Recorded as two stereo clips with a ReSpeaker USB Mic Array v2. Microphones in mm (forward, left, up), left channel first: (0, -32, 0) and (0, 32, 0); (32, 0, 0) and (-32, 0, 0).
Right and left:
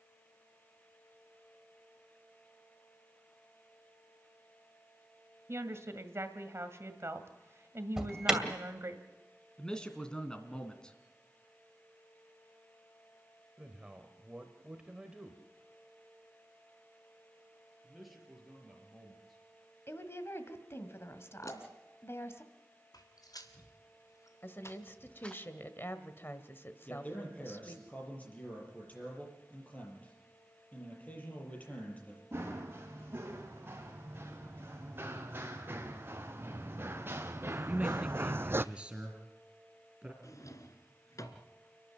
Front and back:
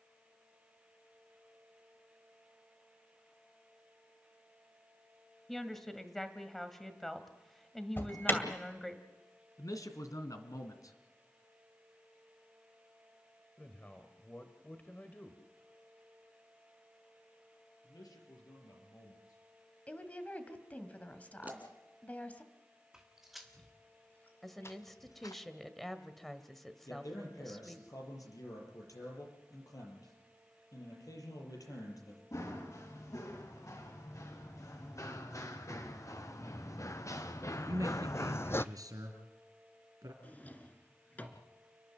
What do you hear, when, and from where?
5.5 s a woman speaking: 85° left, 1.7 m
8.0 s an alarm: 15° left, 2.5 m
9.6 s a man speaking: 15° right, 2.5 m
13.6 s a man speaking: 35° left, 1.6 m
17.8 s a man speaking: straight ahead, 5.5 m
19.9 s a woman speaking: 60° right, 1.9 m
21.4 s a pop: 115° right, 3 m
22.9 s footsteps: 95° right, 3 m; by 25.4 s 10° right, 2.0 m
24.4 s a woman speaking: 85° right, 1.3 m
26.9 s a man speaking: 25° right, 6.5 m
32.3 s running footsteps: 35° left, 5.5 m; by 38.7 s 45° left, 0.5 m
37.7 s a man speaking: 165° left, 4.5 m
40.2 s a drawer: 60° right, 1.7 m